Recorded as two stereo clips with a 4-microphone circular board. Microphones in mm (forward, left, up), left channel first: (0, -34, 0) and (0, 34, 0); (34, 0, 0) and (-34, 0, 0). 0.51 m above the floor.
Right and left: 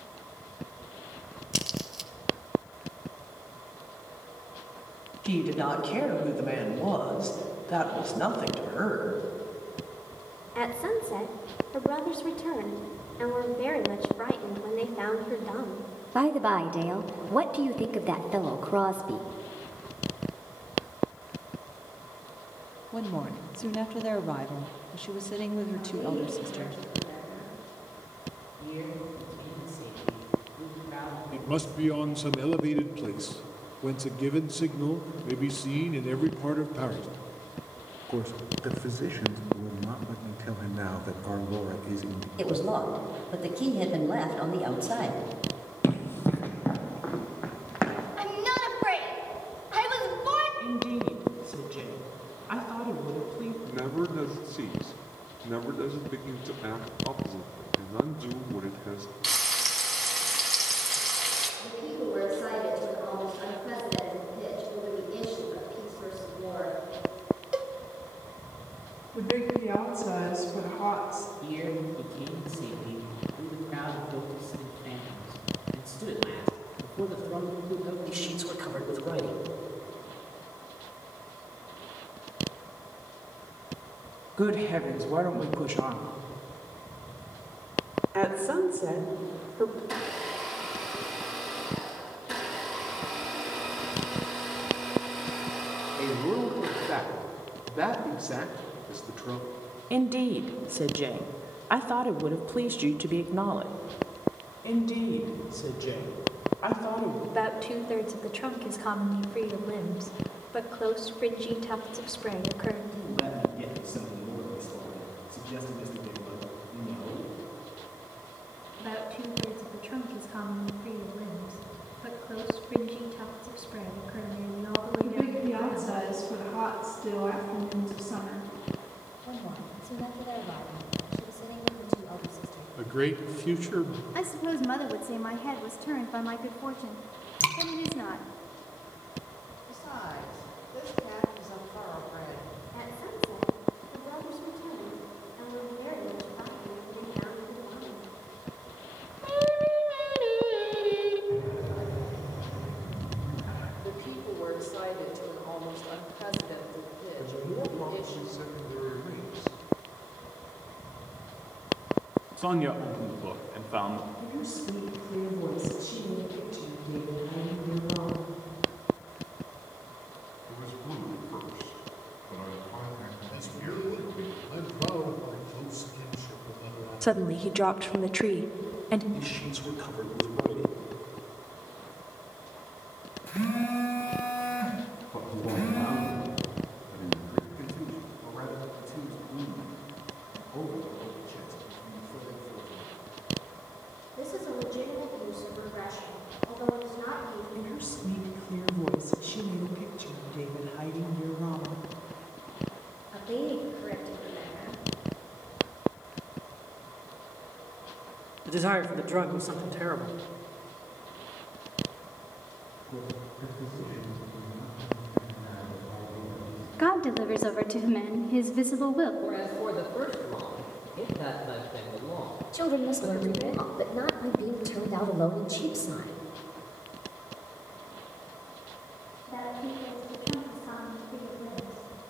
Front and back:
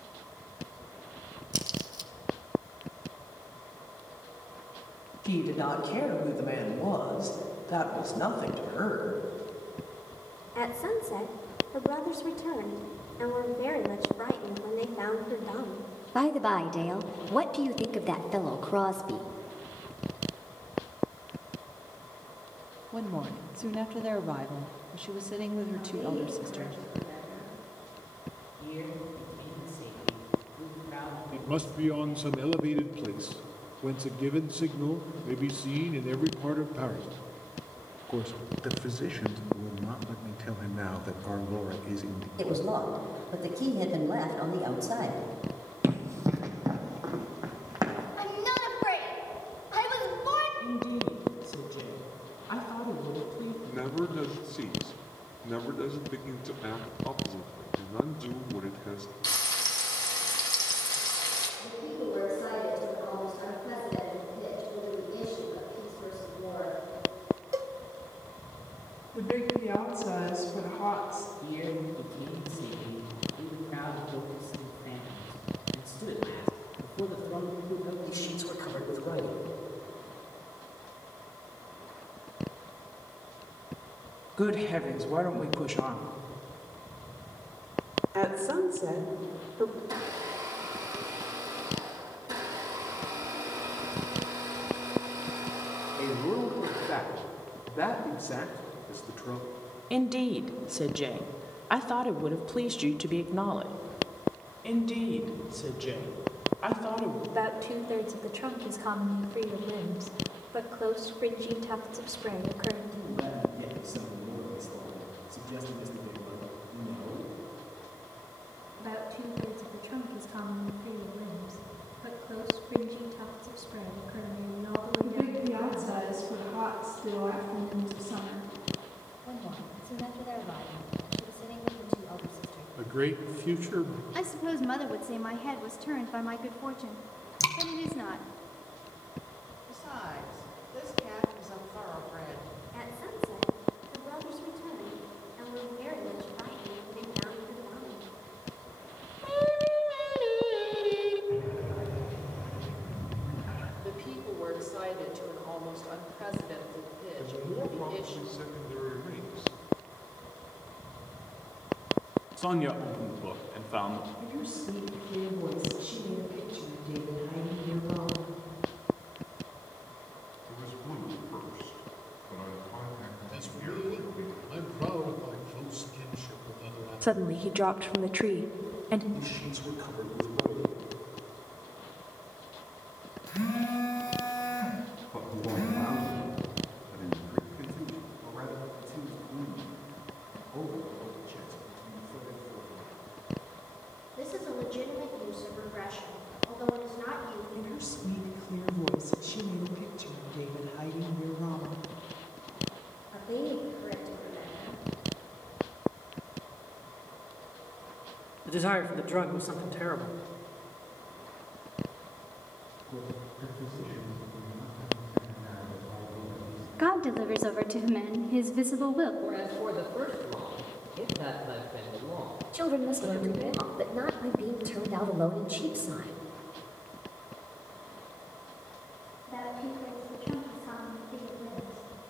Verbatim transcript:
He did not care who the man was. That was nothing to her. At sunset, the brothers returned, and were very much frightened when they found her dumb. By the by, Dale, what do you think of that fellow Crosby? One morning, soon after their arrival, she was sitting with her two elder sisters. It must be on some elevated place, whence a given signal may be seen in every part of Paris. Of course, the physicians will not let me tell him now that our Laura is in... It was locked, but the key had been left on the outside. I'm not afraid! I was born... Indeed, said Jane. I thought it would have pleased. Never does it cease. Never does it begin to act oppositely and undo what it has... The people were excited to an almost unprecedented pitch over the issue of peace versus war. The big piazza is for the Hawks. Here he came safely through the crowd of focusing fans, and stood at last before the throne of the Pluto. These sheets were covered with writing. Good heavens, why don't we push on? At sunset, her... A world exact. That exact is the trouble. Indeed, said Jane. I thought it would have pleased you to be acknowledged. Indeed, said Jane. I thought it would... About two-thirds of the trunk is commonly free of limbs, but close, fringy tufts of spray occur. Let me get some of the more of this story, suggested Mister Bigfoot. No. About two-thirds of the trunk is commonly free of limbs, but close, fringy tufts of spray occur nearly all the way down. The big piazza is for the hot, still afternoons of summer. One morning, soon after their arrival, she was sitting with the two elder sisters. A great future. I suppose Mother would say my head was turned by my good fortune, but it is not. Besides, this cat is a thoroughbred. At sunset, the brothers returned, and were very much frightened when they found her dumb. The people were excited to an almost unprecedented pitch. Secondary rings. Sonia opened the book and found the... Your sweet, clear voice cheating a picture you gave a tiny year long. It was blue at first, but I contacted this very quickly and proud of my close kinship with other animals. Suddenly he dropped from the tree, and his sheets were covered with writing. But who won't allow me? But in great confusion, or rather, it seems gloom, over the open chest between the foot and foot. This is a legitimate use of regression, although it is not used. In her sweet, clear voice, she made a picture of David hiding near Rama. A lady corrected Rebecca. The desire for the drug was something terrible. God delivers over to men his visible will. Whereas for the first wrong, if that left them belong. Children must learn to walk, but not by being turned out alone in Cheapside. That people to trump the song of limbs,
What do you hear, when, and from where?
1.5 s a crack: 175° left, 0.8 m
5.2 s a woman speaking: 15° right, 2.5 m
10.6 s a woman speaking: 25° right, 1.4 m
16.1 s a woman speaking: 70° left, 0.7 m
22.9 s a woman speaking: 140° right, 0.7 m
25.8 s a woman speaking: 120° right, 5 m
28.6 s a man speaking: 50° right, 5.5 m
31.3 s a man speaking: 165° right, 0.7 m
38.1 s a man speaking: 105° left, 0.9 m
42.4 s a woman speaking: 165° left, 3 m
45.8 s running footsteps: 135° right, 1.1 m; by 48.1 s 165° right, 1.9 m
48.2 s a shout: 20° left, 3 m
50.6 s a woman speaking: 15° left, 4 m
53.6 s a man speaking: 55° left, 0.8 m
59.2 s frying: 5° right, 2.5 m
61.6 s a woman speaking: 5° left, 6.5 m
67.5 s a cowbell: 160° left, 0.6 m
69.1 s a woman speaking: 45° right, 4 m
71.4 s a man speaking: 15° right, 3 m
78.0 s a man speaking: 5° left, 3.5 m
84.4 s a woman speaking: 100° left, 1.0 m
88.1 s a woman speaking: 145° left, 1.7 m
89.8 s a blender: 175° right, 3.5 m
96.0 s a man speaking: 25° left, 1.4 m
99.9 s a woman speaking: 105° left, 0.7 m
104.6 s a woman speaking: 90° right, 2.5 m
107.3 s a woman speaking: 165° right, 1.3 m
112.9 s a man speaking: 160° right, 5.5 m
118.8 s a woman speaking: 160° left, 3.5 m
125.0 s a woman speaking: 170° right, 3 m
129.2 s a woman speaking: 65° right, 2.5 m
132.8 s a man speaking: 175° right, 0.9 m
134.2 s a woman speaking: 70° right, 0.8 m
137.4 s dripping: 30° right, 1.3 m
139.7 s a woman speaking: 100° right, 2.5 m
142.7 s a woman speaking: 95° right, 5 m
149.2 s singing: 105° left, 1.0 m
151.3 s breathing: 65° right, 2.5 m
153.8 s a woman speaking: 105° right, 3 m
157.2 s a man speaking: 70° right, 2.5 m
162.4 s a man speaking: 70° left, 0.9 m
164.2 s a woman speaking: 115° right, 4.5 m
170.5 s a man speaking: 40° right, 3 m
173.3 s a man speaking: 105° right, 2 m
177.0 s a woman speaking: 160° right, 0.6 m
179.1 s a man speaking: 175° left, 3 m
183.3 s a phone buzzing: 30° right, 2.5 m
185.1 s a man speaking: 75° right, 4 m
187.5 s a man speaking: 135° right, 3.5 m
194.2 s a woman speaking: 75° right, 6.5 m
197.6 s a woman speaking: 30° right, 2.5 m
203.1 s a woman speaking: 25° right, 6.5 m
208.5 s a man speaking: 50° left, 1.0 m
212.9 s a man speaking: 105° right, 3.5 m
216.8 s a woman speaking: 140° right, 1.0 m
219.2 s a man speaking: 140° right, 1.7 m
222.5 s a woman speaking: 120° right, 2.0 m
229.3 s a woman speaking: 65° right, 4 m